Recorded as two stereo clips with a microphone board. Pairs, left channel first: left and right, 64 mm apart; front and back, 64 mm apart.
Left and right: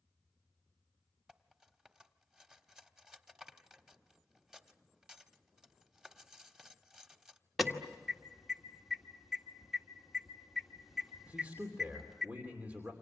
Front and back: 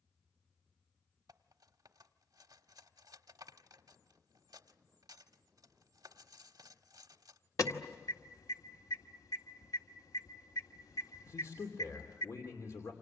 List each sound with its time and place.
1.3 s cutlery clinking: 170° right, 0.9 m
7.6 s an alarm: straight ahead, 1.8 m
11.3 s a man speaking: 25° right, 3 m